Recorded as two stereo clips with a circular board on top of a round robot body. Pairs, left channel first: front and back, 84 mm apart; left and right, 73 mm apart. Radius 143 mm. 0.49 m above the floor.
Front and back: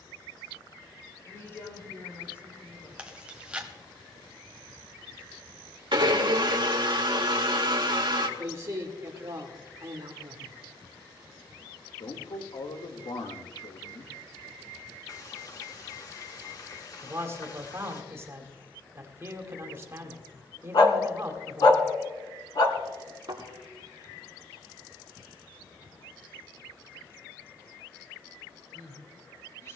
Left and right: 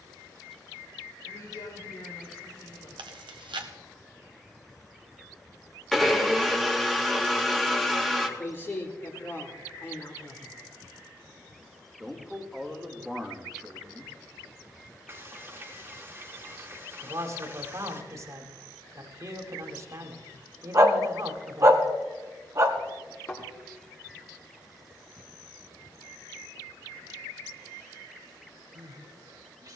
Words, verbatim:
You see, after all, I am not helping. Don't go out of the barn, children. The was so profound, he said, that few could understand it, even with the help of God.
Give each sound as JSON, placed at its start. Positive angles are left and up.
{"t": 1.2, "sound": "a woman speaking", "azimuth_deg": 60, "distance_m": 3.5}
{"t": 3.0, "sound": "chewing", "azimuth_deg": -100, "distance_m": 0.9}
{"t": 5.9, "sound": "a blender", "azimuth_deg": 175, "distance_m": 2.0}
{"t": 8.4, "sound": "a man speaking", "azimuth_deg": 135, "distance_m": 1.9}
{"t": 12.0, "sound": "a man speaking", "azimuth_deg": -5, "distance_m": 1.8}
{"t": 15.1, "sound": "frying", "azimuth_deg": -35, "distance_m": 3.0}
{"t": 17.0, "sound": "a man speaking", "azimuth_deg": -125, "distance_m": 2.5}
{"t": 20.7, "sound": "a dog barking", "azimuth_deg": -40, "distance_m": 1.6}
{"t": 23.3, "sound": "a thud", "azimuth_deg": 150, "distance_m": 2.5}
{"t": 28.8, "sound": "crying", "azimuth_deg": -55, "distance_m": 2.5}